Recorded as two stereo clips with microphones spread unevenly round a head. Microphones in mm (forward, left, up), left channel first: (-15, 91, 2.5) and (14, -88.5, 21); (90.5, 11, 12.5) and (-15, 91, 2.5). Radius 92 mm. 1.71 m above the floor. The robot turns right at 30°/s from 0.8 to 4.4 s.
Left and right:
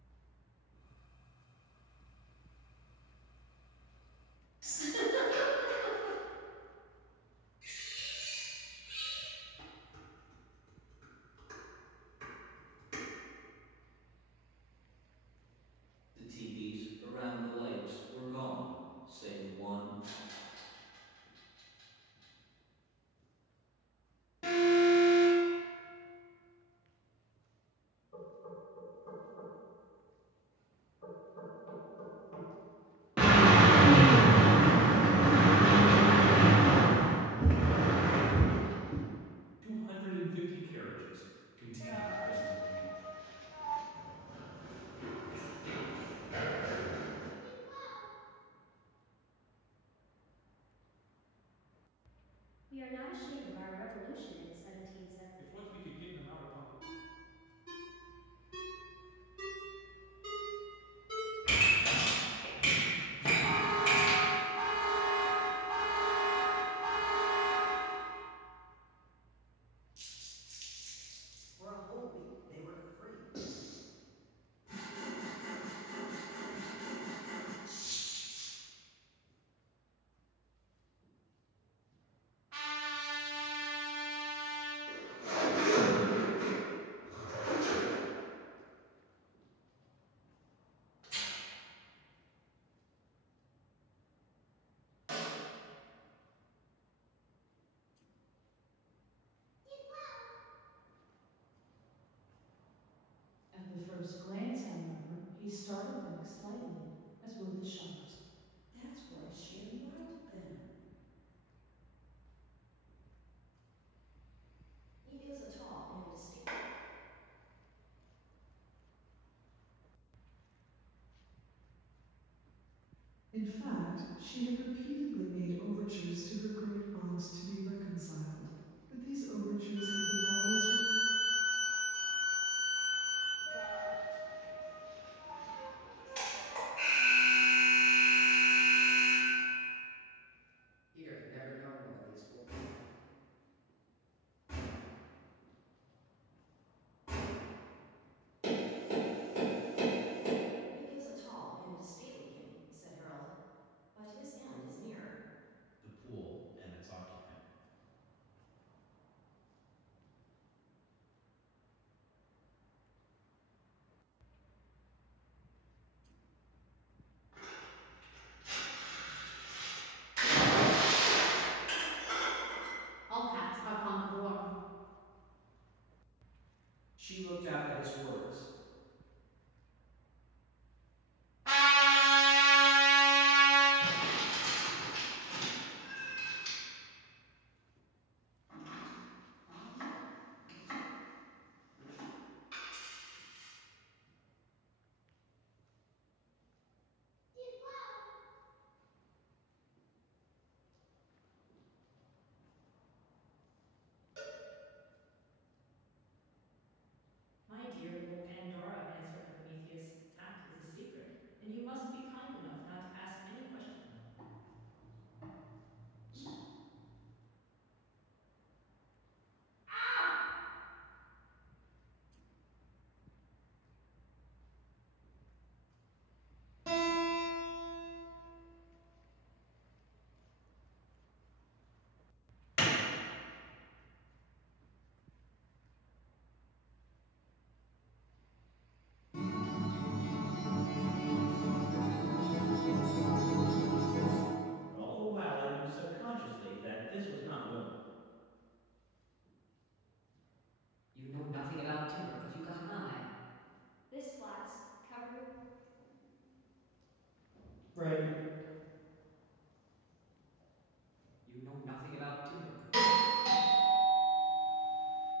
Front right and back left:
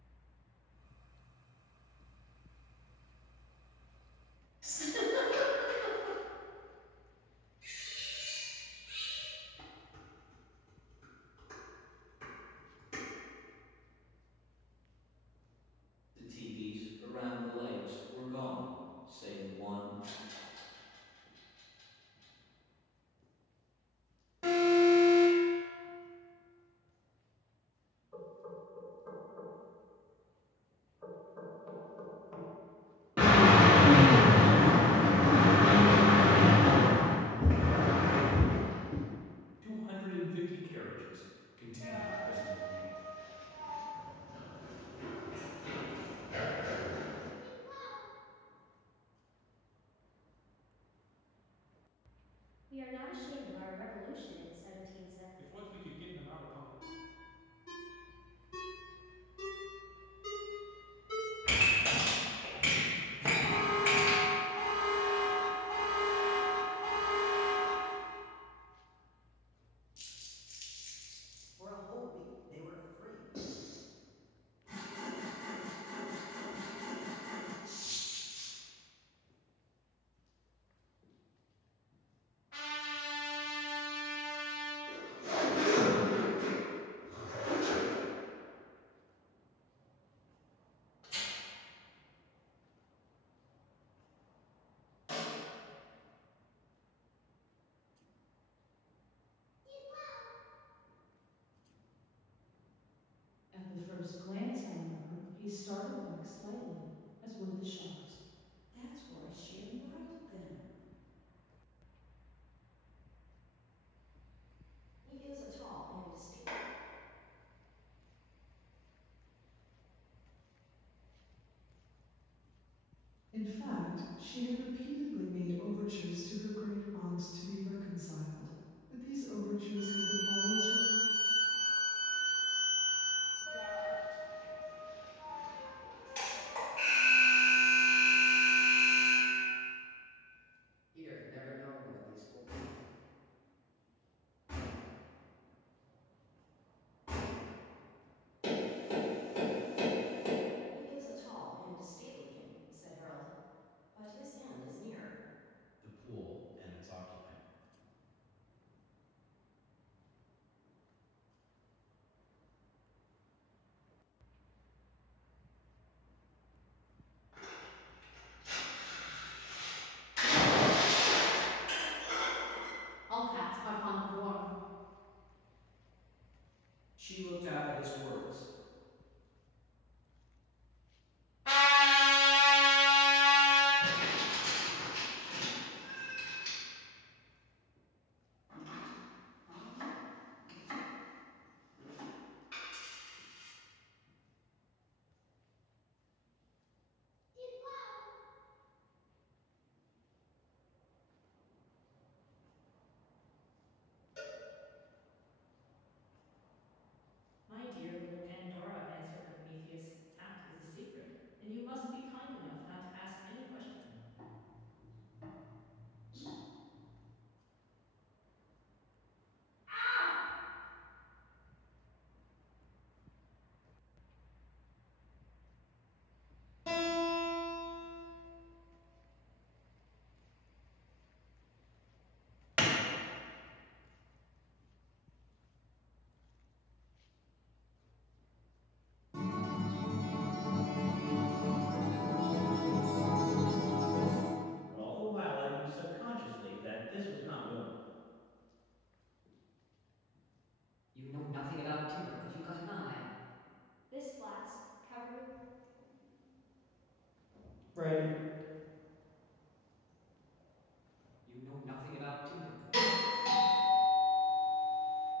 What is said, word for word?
The teepees around the lakes were gone, save one. two hundred fifty carriages contained the Christmas wreath. We are not ashamed of our revolution in seventeen seventy. If once we could get them out of public. For a whole week, they were free. At the first glance, however, he's startled back slightly, as would the sharks. That's why she allowed them. He isn't tall, only distinctive. In fact, she had repeatedly made overtures to her great aunt to be reconciled, but these overtures had been always re- Peter's never known what these fools... He isn't tall and a stately king, said Harold, but his end is near. The pool and its occupant. All cats are fond of warmth. She looked up at his words. My dear little Pandora, answered Prometheus, that is a secret, and you must be kind enough not to ask any questions. Ah! But all the while I knew subconsciously that this was not Wilma. You know nothing about timber, but you've got an eye. This flask, covered with... Ready. You know nothing about timber, but...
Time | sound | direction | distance
4.6 | a giggle | 125° right | 1.4 m
7.6 | a bird | 175° right | 1.3 m
9.6 | dishes clattering | 80° right | 1.6 m
16.1 | a man speaking | 45° right | 1.3 m
20.0 | a rattle | 20° right | 0.9 m
24.4 | an alarm | 85° left | 0.6 m
28.1 | knocking | 50° left | 0.7 m
33.2 | a drill | 145° right | 0.5 m
39.6 | a man speaking | 25° right | 0.9 m
41.8 | a dropped coin | 175° right | 1.2 m
43.9 | running footsteps | 165° left | 1.8 m
47.4 | a child speaking | 40° left | 0.6 m
52.7 | a woman speaking | 100° left | 0.6 m
55.4 | a man speaking | 115° left | 0.7 m
56.8 | a ringtone | 50° right | 0.8 m
61.4 | a pop | 90° left | 0.7 m
63.4 | a buzzer | 15° right | 0.7 m
70.0 | crumpling | 30° right | 0.6 m
71.6 | a man speaking | 55° right | 0.9 m
73.3 | writing | 160° right | 1.5 m
74.7 | sawing | 45° left | 1.2 m
77.7 | a dropped coin | 175° left | 1.1 m
82.5 | a trumpet | 80° right | 0.8 m
84.9 | a zipper | 75° right | 1.6 m
91.0 | tearing paper | 70° right | 1.4 m
95.1 | a snare drum | 75° right | 0.6 m
99.7 | a child speaking | 165° right | 0.8 m
103.5 | a woman speaking | 15° right | 1.3 m
108.7 | a woman speaking | 100° right | 1.9 m
115.0 | a woman speaking | 115° right | 1.3 m
116.5 | a clap | 45° right | 0.8 m
123.3 | a woman speaking | 40° right | 1.4 m
129.8 | a violin | straight ahead | 0.6 m
133.5 | a dropped coin | 10° left | 1.1 m
136.8 | an alarm | 5° left | 1.0 m
140.9 | a man speaking | 125° right | 1.5 m
142.5 | knocking | 25° left | 0.9 m
148.4 | tapping | 50° right | 1.7 m
150.7 | a woman speaking | 50° right | 1.8 m
155.8 | a man speaking | 160° left | 0.9 m
167.3 | tearing paper | 125° right | 1.3 m
170.2 | a splash | 35° right | 0.7 m
171.6 | dishes clattering | 170° right | 0.9 m
173.1 | a woman speaking | 5° left | 0.8 m
177.0 | a woman speaking | 35° right | 1.6 m
181.4 | a trumpet | 15° right | 1.5 m
183.8 | crumpling | 75° right | 1.6 m
185.8 | a cat meowing | 40° left | 1.5 m
188.5 | chopping | 140° right | 1.7 m
192.5 | a dropped coin | 100° right | 1.7 m
197.3 | a child speaking | 95° right | 0.7 m
204.2 | a cowbell | 55° right | 0.9 m
207.5 | a woman speaking | 50° right | 1.9 m
213.9 | footsteps | 175° right | 1.9 m
216.1 | whispering | 35° right | 0.7 m
219.7 | a shout | 40° right | 1.6 m
226.7 | a guitar | 55° right | 0.9 m
232.6 | a clap | 60° left | 0.6 m
239.1 | a guitar | 85° left | 0.5 m
244.7 | a man speaking | 50° right | 1.9 m
250.9 | a man speaking | 90° right | 1.9 m
253.9 | a woman speaking | 155° left | 0.5 m
255.3 | writing | 50° left | 0.7 m
261.3 | a man speaking | 155° right | 0.7 m
262.7 | a doorbell | 60° right | 1.2 m